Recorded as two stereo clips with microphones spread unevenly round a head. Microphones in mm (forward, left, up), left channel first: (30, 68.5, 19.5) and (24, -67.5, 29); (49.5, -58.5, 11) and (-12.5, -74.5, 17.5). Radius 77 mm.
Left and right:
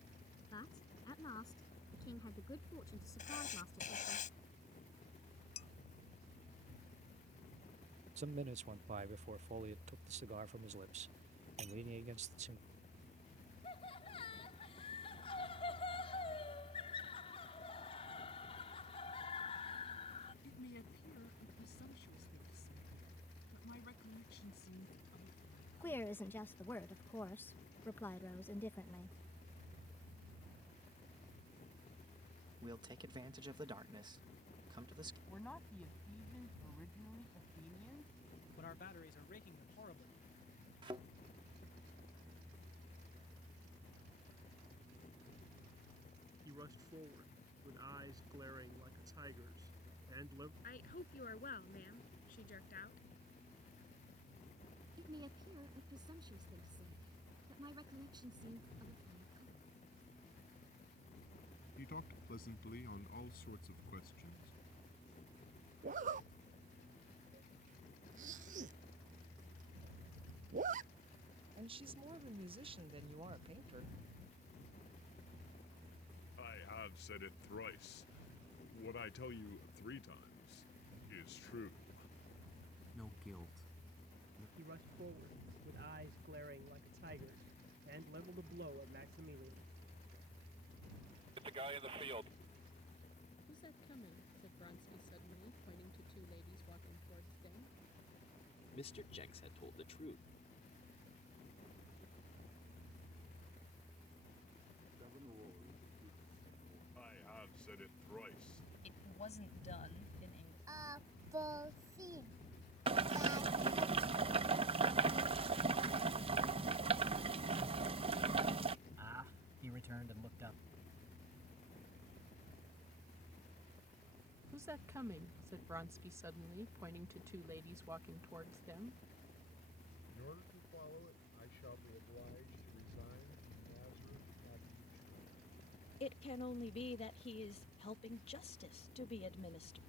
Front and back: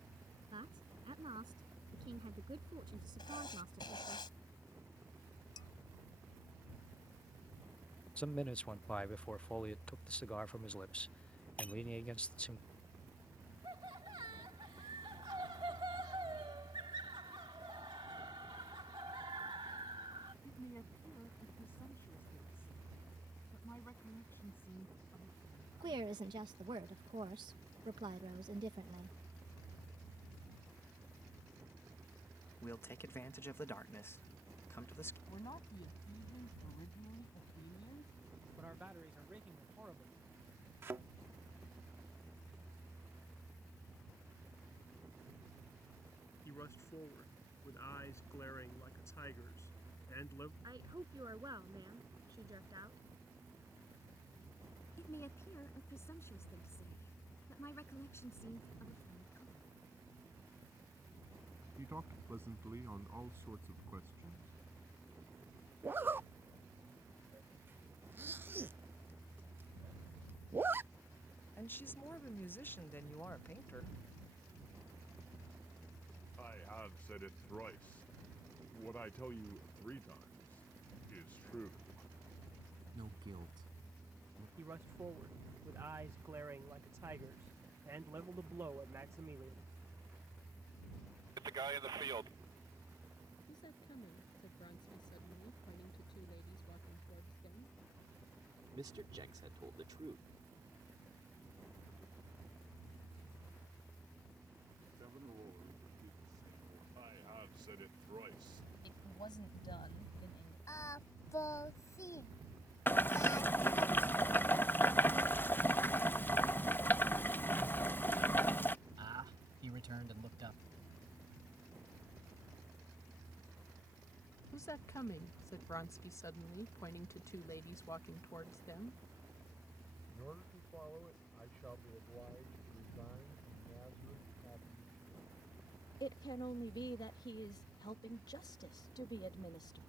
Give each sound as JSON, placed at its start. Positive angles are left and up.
{"t": 0.5, "sound": "a man speaking", "azimuth_deg": 155}
{"t": 3.2, "sound": "writing", "azimuth_deg": 55}
{"t": 5.6, "sound": "dishes clattering", "azimuth_deg": 45}
{"t": 8.2, "sound": "a man speaking", "azimuth_deg": -60}
{"t": 11.6, "sound": "breaking glass", "azimuth_deg": -55}
{"t": 13.6, "sound": "laughter", "azimuth_deg": 145}
{"t": 20.4, "sound": "a woman speaking", "azimuth_deg": 90}
{"t": 25.8, "sound": "a woman speaking", "azimuth_deg": 165}
{"t": 32.6, "sound": "a man speaking", "azimuth_deg": -35}
{"t": 35.3, "sound": "a man speaking", "azimuth_deg": 5}
{"t": 38.6, "sound": "a man speaking", "azimuth_deg": 115}
{"t": 40.8, "sound": "a thud", "azimuth_deg": -140}
{"t": 46.5, "sound": "a man speaking", "azimuth_deg": -30}
{"t": 50.6, "sound": "a woman speaking", "azimuth_deg": 125}
{"t": 55.0, "sound": "a woman speaking", "azimuth_deg": -35}
{"t": 61.8, "sound": "a man speaking", "azimuth_deg": 120}
{"t": 65.8, "sound": "a zipper", "azimuth_deg": -110}
{"t": 71.6, "sound": "a woman speaking", "azimuth_deg": -40}
{"t": 76.4, "sound": "a man speaking", "azimuth_deg": 95}
{"t": 82.9, "sound": "a man speaking", "azimuth_deg": 175}
{"t": 84.6, "sound": "a man speaking", "azimuth_deg": -120}
{"t": 91.4, "sound": "a man speaking", "azimuth_deg": -150}
{"t": 93.5, "sound": "a woman speaking", "azimuth_deg": 30}
{"t": 98.8, "sound": "a man speaking", "azimuth_deg": 140}
{"t": 105.0, "sound": "a man speaking", "azimuth_deg": -150}
{"t": 107.0, "sound": "a man speaking", "azimuth_deg": 170}
{"t": 108.8, "sound": "a woman speaking", "azimuth_deg": 45}
{"t": 110.7, "sound": "singing", "azimuth_deg": -25}
{"t": 112.9, "sound": "boiling", "azimuth_deg": -45}
{"t": 119.0, "sound": "a man speaking", "azimuth_deg": -170}
{"t": 124.5, "sound": "a woman speaking", "azimuth_deg": -20}
{"t": 130.1, "sound": "a man speaking", "azimuth_deg": 100}
{"t": 136.0, "sound": "a woman speaking", "azimuth_deg": 45}